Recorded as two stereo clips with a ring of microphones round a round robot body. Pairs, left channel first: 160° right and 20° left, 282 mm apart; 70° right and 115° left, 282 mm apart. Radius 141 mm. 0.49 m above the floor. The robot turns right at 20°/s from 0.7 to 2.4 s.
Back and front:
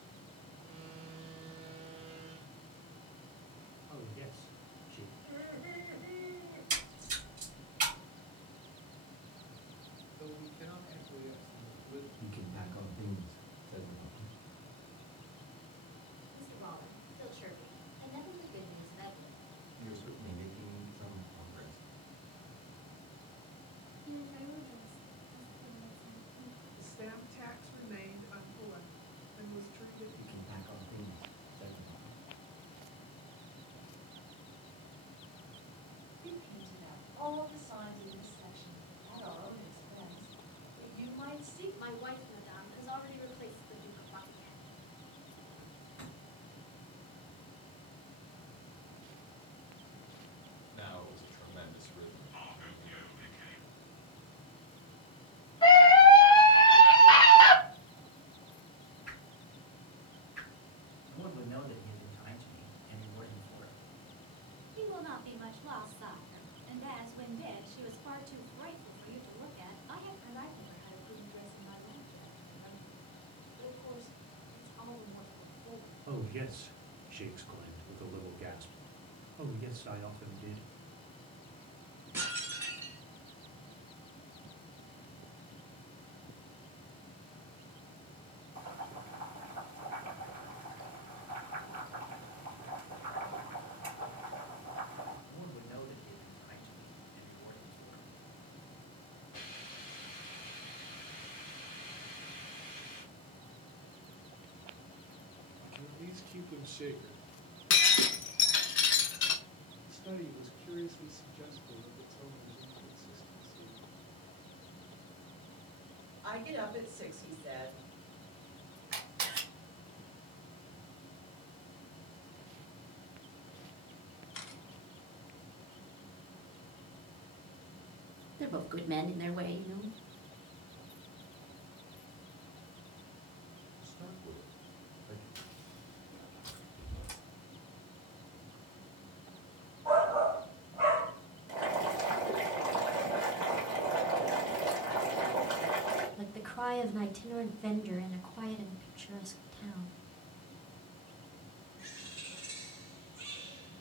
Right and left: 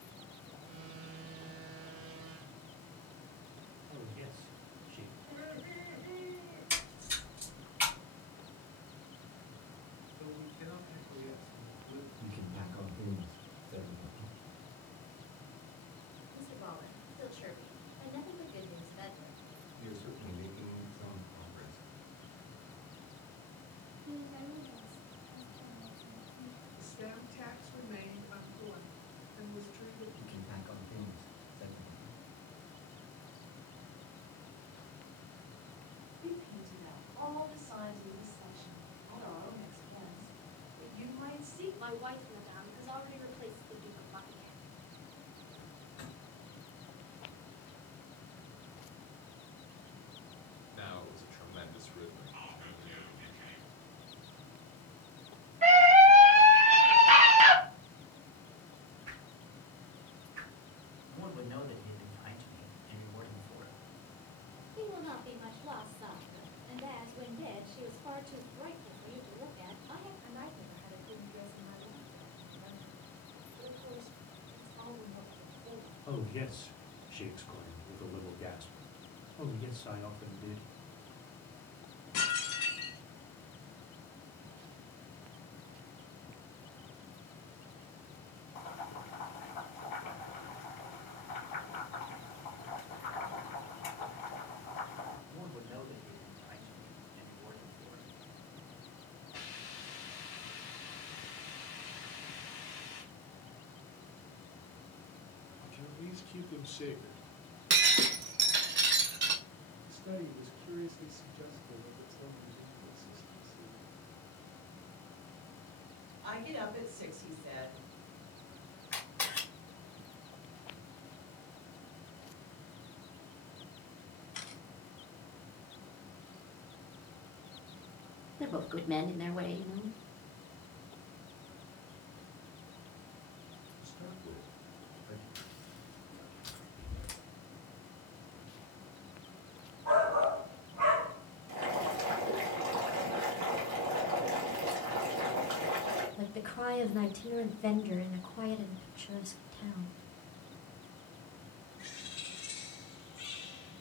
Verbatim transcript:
Oh, yes. She. So we cannot acquiesce. You can back on things, said Rebecca. Mister Ballin, still chirpy. I never the good news of Edward. You're certainly making some progress. The stamp tax remained uncollected and was treated. You can back on things, said Rebecca. We painted out all the signs of the section at our own expense. If you might see, my wife, madame, has already replaced the Duke of Buckingham. Now it was a tremendous rhythm. One would know that he had been kind to me and reward him for it. He will not be much lost, sire. And as, when dead, she was far too frightful for you to look at, I have and I've never had a clean dress in my life. But of course, it's all in what before. Oh, yes, she exclaimed with a little gasp. Oh, yes, I often did. One would know that he had been kind to me and reward him for it. I can at least keep them sacred. The study was curiously suggestive of its own inconsistency. I get up at six, he said. They're both good men in their way, you know. Start with it. Like the cry of an itinerant vendor in a quiet and picturesque town.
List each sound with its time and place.
3.9 s a man speaking: 135° left, 0.8 m
5.2 s laughter: 125° left, 1.7 m
6.7 s a splash: 35° left, 1.4 m
10.2 s a man speaking: 70° right, 2.5 m
12.2 s a man speaking: 75° left, 1.6 m
16.3 s a woman speaking: 95° right, 1.5 m
19.8 s a man speaking: 45° right, 1.9 m
24.1 s a woman speaking: 125° left, 1.3 m
26.8 s a woman speaking: 75° right, 2.0 m
30.1 s a man speaking: 50° right, 2 m
36.2 s a woman speaking: 100° left, 2 m
41.8 s a woman speaking: 170° left, 0.9 m
45.6 s a drawer: 75° right, 2.5 m
50.7 s a man speaking: 85° right, 1.7 m
52.3 s whispering: 110° left, 1.9 m
55.6 s a scream: 145° left, 0.7 m
59.1 s a whoosh: 110° left, 1.8 m
61.1 s a man speaking: 80° right, 2.5 m
64.8 s a woman speaking: 45° left, 1.0 m
70.2 s a woman speaking: 160° left, 1.1 m
76.1 s a man speaking: 5° right, 0.8 m
82.1 s dishes clattering: 60° right, 2.5 m
88.5 s boiling: 50° right, 2.5 m
95.3 s a man speaking: 175° right, 1.1 m
99.3 s a hiss: 100° right, 1.7 m
105.6 s a man speaking: 15° right, 0.8 m
107.7 s breaking glass: 160° left, 0.6 m
109.9 s a man speaking: 110° left, 0.9 m
116.2 s a woman speaking: 95° left, 1.8 m
118.9 s a camera shutter: 10° left, 1.3 m
124.3 s a camera shutter: 125° right, 0.8 m
128.4 s a woman speaking: 15° left, 0.8 m
133.8 s a man speaking: 35° right, 2.5 m
135.3 s chewing: 85° right, 1.3 m
139.8 s a shout: 100° left, 2 m
141.5 s boiling: 100° left, 1.6 m
146.2 s a woman speaking: 70° right, 0.8 m
151.8 s a bird: 55° right, 1.9 m